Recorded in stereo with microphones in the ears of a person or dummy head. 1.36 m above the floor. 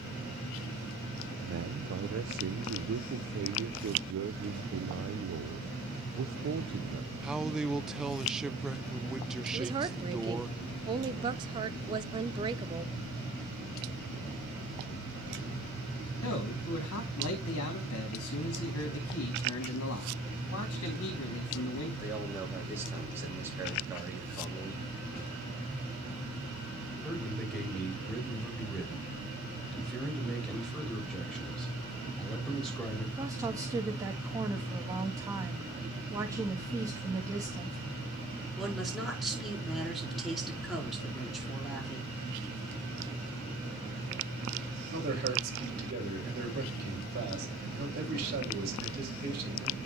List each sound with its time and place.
1.4 s a man speaking: 70° right (ahead or behind), 0.6 m
7.2 s a man speaking: 5° right (ahead or behind), 0.6 m
9.5 s a woman speaking: 25° right (ahead or behind), 0.6 m
16.2 s a man speaking: 80° left, 2 m
22.0 s a man speaking: 20° right (ahead or behind), 3.5 m
27.0 s a man speaking: 5° right (ahead or behind), 3.5 m
33.2 s a woman speaking: 20° right (ahead or behind), 1.7 m
38.6 s a woman speaking: 5° right (ahead or behind), 4.5 m
44.9 s a man speaking: 55° right (ahead or behind), 4.5 m